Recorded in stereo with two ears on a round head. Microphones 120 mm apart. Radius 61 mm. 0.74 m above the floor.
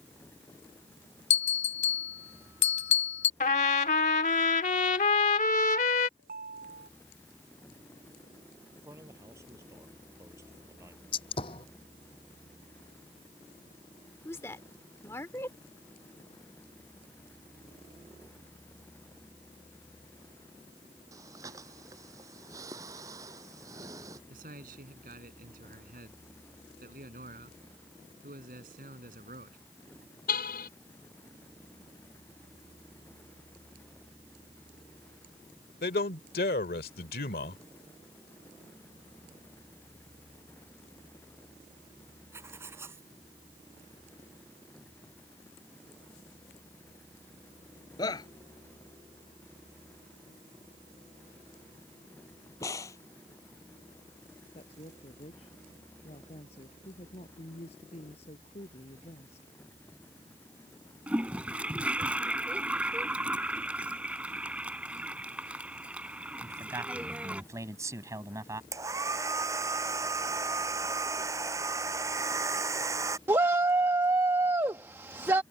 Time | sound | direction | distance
1.3 | a bell | 60° left (ahead or behind) | ?
3.4 | a trumpet | 55° left (ahead or behind) | ?
6.2 | a ringtone | 85° right | ?
8.8 | a man speaking | 20° right (ahead or behind) | ?
11.1 | a gunshot | 40° left (ahead or behind) | ?
14.2 | a woman speaking | 20° left (ahead or behind) | ?
21.1 | breathing | 25° right (ahead or behind) | ?
24.3 | a man speaking | 65° right (ahead or behind) | ?
30.3 | a car horn | 65° left (ahead or behind) | ?
35.8 | a man speaking | 80° left | ?
42.3 | writing | 20° right (ahead or behind) | ?
48.0 | a shout | 30° left (ahead or behind) | ?
52.6 | a crack | 25° left (ahead or behind) | ?
54.5 | a woman speaking | 45° left (ahead or behind) | ?
61.1 | a toilet flushing | 10° right (ahead or behind) | ?
66.4 | a man speaking | 25° right (ahead or behind) | ?
68.7 | a hair dryer | 25° right (ahead or behind) | ?
73.3 | a shout | 20° right (ahead or behind) | ?